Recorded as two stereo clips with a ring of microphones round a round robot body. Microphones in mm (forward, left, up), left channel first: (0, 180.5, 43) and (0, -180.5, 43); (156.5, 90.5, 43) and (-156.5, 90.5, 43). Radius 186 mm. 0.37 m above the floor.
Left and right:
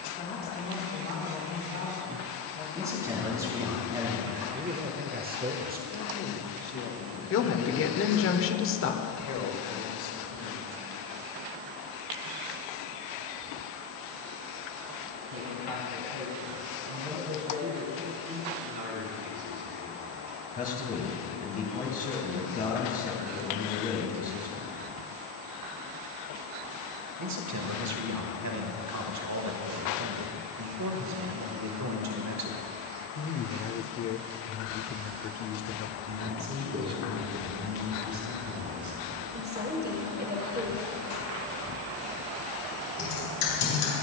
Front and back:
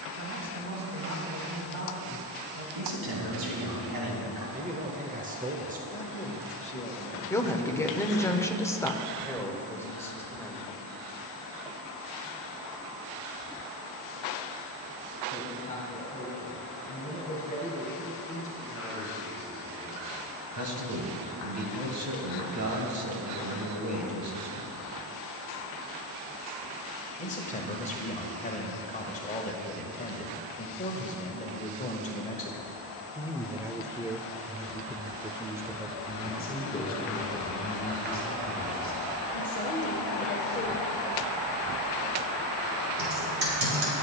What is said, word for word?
You'll have to get Lynn Junction to stop. That's good. The concert of God's in September, Mister Young, having accomplished all that he intended, informed his men that he was going to New Mexico. He knew that I was here and that he could make the keys to help him and save those who were living in the East Islands. And so we decided to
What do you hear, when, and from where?
0.2 s a man speaking: 150° left, 3 m
2.8 s a man speaking: 170° right, 3.5 m
4.5 s a man speaking: 135° right, 1.1 m
5.9 s a man speaking: 65° left, 2.0 m
7.3 s a woman speaking: 75° left, 1.1 m
9.1 s a man speaking: 80° left, 2 m
15.3 s a man speaking: 70° right, 2.5 m
18.6 s a man speaking: 100° right, 3.5 m
20.5 s a man speaking: 160° left, 2.5 m
27.2 s a man speaking: 65° right, 1.3 m
33.1 s a man speaking: 100° left, 0.9 m
36.1 s a man speaking: 60° right, 2.5 m
39.3 s a woman speaking: 45° right, 1.5 m
43.0 s typing on a keyboard: 140° left, 4 m